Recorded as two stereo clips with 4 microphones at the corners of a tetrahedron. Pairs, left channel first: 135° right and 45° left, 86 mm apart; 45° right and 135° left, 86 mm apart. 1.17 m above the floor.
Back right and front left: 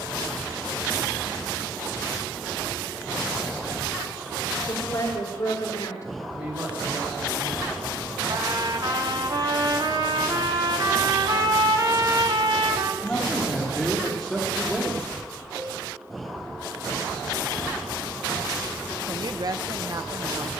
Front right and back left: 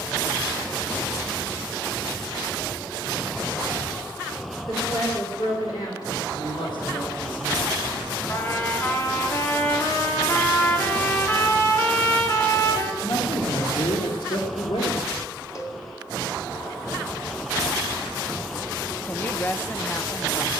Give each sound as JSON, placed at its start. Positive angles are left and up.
{"t": 4.7, "sound": "a woman speaking", "azimuth_deg": -85, "distance_m": 4.0}
{"t": 6.3, "sound": "a man speaking", "azimuth_deg": -30, "distance_m": 7.0}
{"t": 8.3, "sound": "a trumpet", "azimuth_deg": 10, "distance_m": 2.5}
{"t": 13.0, "sound": "a man speaking", "azimuth_deg": -50, "distance_m": 2.5}
{"t": 15.6, "sound": "a cowbell", "azimuth_deg": 0, "distance_m": 2.0}
{"t": 19.1, "sound": "a woman speaking", "azimuth_deg": 20, "distance_m": 0.9}